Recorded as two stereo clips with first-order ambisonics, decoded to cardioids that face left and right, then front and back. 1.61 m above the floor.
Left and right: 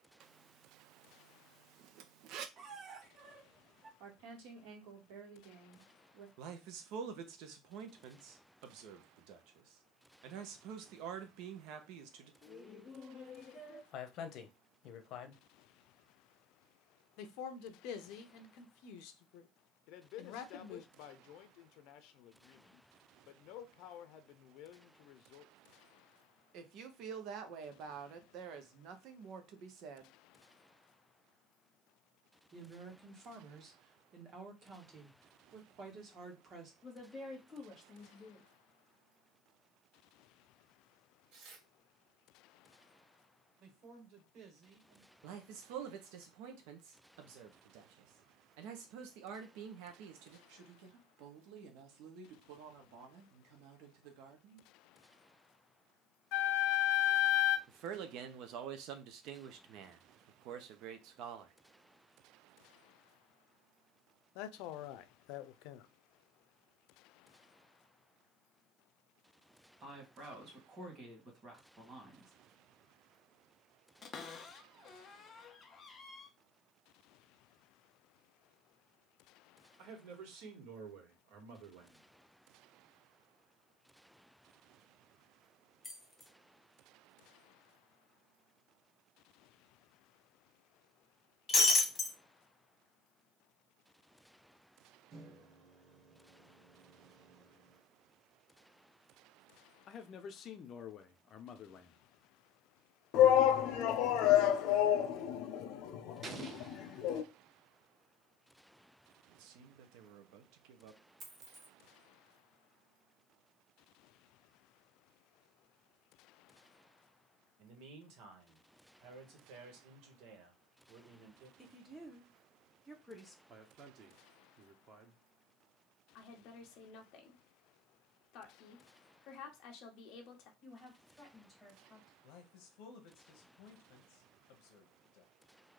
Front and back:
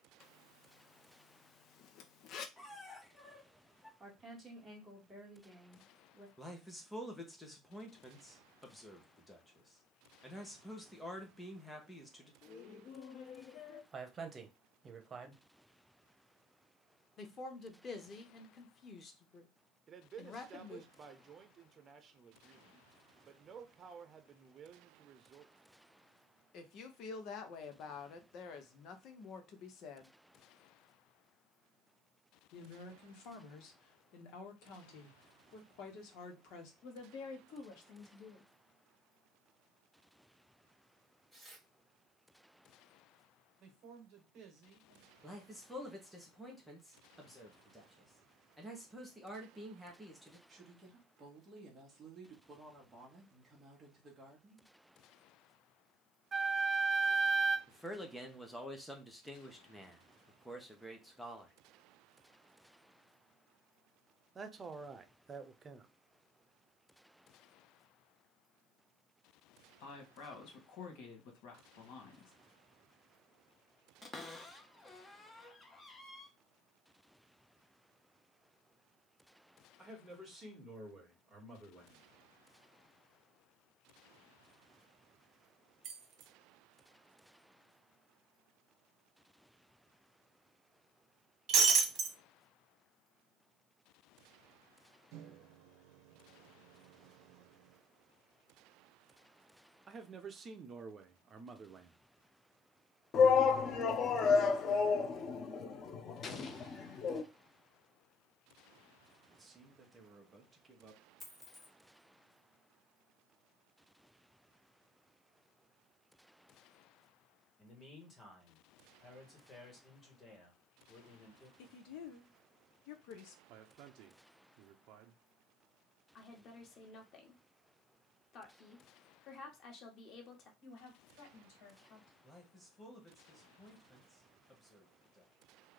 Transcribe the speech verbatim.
Our panting ankle barely gained. With Life is full of its disappointments, observed the Duchess. And I suppose the art of being happy is to... De- I have plenty, he replied. They formed a busy and confused group. It had been established by joint international agreement, but no power had been willing to resort to it. If you feel that way about it, there is nothing more to be said. The American farmers in our county were quite as hard-pressed. It was a very foolish thing to do. They formed a busy... Life is full of its disappointments, observed the Duchess. And I suppose the art of being happy is to... De- Should we get up boldly and ask Lily to put on her bonnet and come out into the garden? Ferligan was always some distinguished man, of course a great scholar. That's all right. That will count. Five brows were corrugated with wrathful lines. I have never seen Norway, our motherland. I have never seen Norway, our motherland. It seemed that they were about to give up. In the meantime, Herod's affairs in Judea were in a... If you do, you're pretty... I have plenty, he replied. I had better say nothing, thought he. Perhaps I shall be able to... You have threatened her, Count. Life is full of its disappointments, observed the Duchess.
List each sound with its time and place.
0.2 s a zipper: 50° right, 0.5 m
2.6 s a squeak: 65° right, 0.7 m
4.0 s a woman speaking: 95° right, 1.9 m
6.4 s a man speaking: 85° right, 1.0 m
12.4 s laughter: 30° left, 0.6 m
13.9 s a man speaking: 115° left, 0.8 m
17.2 s a man speaking: 65° left, 1.0 m
19.9 s a man speaking: 115° left, 0.6 m
26.5 s a woman speaking: 45° right, 0.9 m
32.5 s a woman speaking: 30° right, 1.3 m
36.8 s a woman speaking: 15° left, 1.8 m
41.3 s tearing paper: 80° right, 2 m
43.6 s a man speaking: 140° right, 1.8 m
45.2 s a man speaking: 90° right, 1.1 m
50.5 s a woman speaking: 105° right, 1.7 m
56.3 s a flute: 105° left, 0.6 m
57.7 s a man speaking: 85° right, 0.7 m
64.3 s a man speaking: 110° left, 0.6 m
69.8 s a woman speaking: 25° right, 1.7 m
74.0 s a cupboard door: 55° left, 0.7 m
79.8 s a man speaking: 95° right, 2.0 m
85.8 s keys jangling: 170° left, 1.0 m
91.5 s breaking glass: 150° left, 1.0 m
95.1 s a microwave: 160° right, 1.0 m
99.9 s a man speaking: 125° left, 0.6 m
103.1 s a shout: 55° left, 0.7 m
106.2 s an explosion: 40° right, 0.6 m
109.3 s a man speaking: 100° right, 1.0 m
111.2 s a dropped coin: 65° right, 1.0 m
117.6 s a man speaking: 65° right, 1.6 m
121.6 s a woman speaking: straight ahead, 0.9 m
123.5 s a man speaking: 150° right, 0.8 m
126.2 s a woman speaking: 50° left, 1.2 m
130.6 s a woman speaking: straight ahead, 2 m
132.2 s a man speaking: 80° left, 1.0 m